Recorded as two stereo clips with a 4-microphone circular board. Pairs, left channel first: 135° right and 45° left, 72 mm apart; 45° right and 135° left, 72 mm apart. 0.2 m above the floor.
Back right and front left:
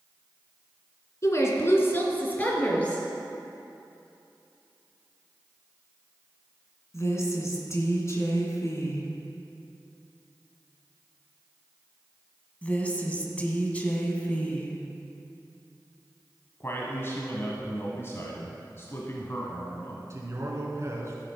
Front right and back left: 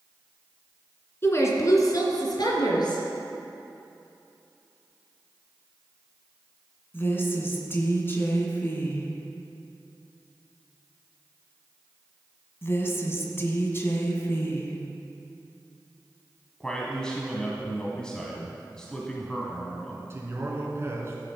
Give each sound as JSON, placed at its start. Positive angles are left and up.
{"t": 1.2, "sound": "a woman speaking", "azimuth_deg": -95, "distance_m": 1.9}
{"t": 6.9, "sound": "a woman speaking", "azimuth_deg": -100, "distance_m": 2.5}
{"t": 12.6, "sound": "a woman speaking", "azimuth_deg": -75, "distance_m": 1.7}
{"t": 16.6, "sound": "a man speaking", "azimuth_deg": -120, "distance_m": 1.3}
{"t": 20.1, "sound": "a man speaking", "azimuth_deg": 85, "distance_m": 2.5}